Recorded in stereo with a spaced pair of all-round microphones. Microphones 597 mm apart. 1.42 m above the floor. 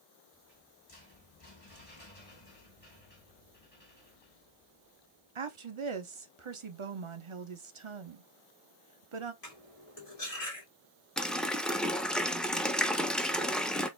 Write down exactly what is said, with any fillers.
After this, Percy Beaumont held his tongue. But on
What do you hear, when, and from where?
0.3 s a rattle: 65° left (ahead or behind), 2.5 m
5.3 s a woman speaking: 55° right (ahead or behind), 0.8 m
9.4 s cutlery clinking: 75° left (ahead or behind), 2.5 m
11.2 s a running tap: centre (ahead or behind), 0.6 m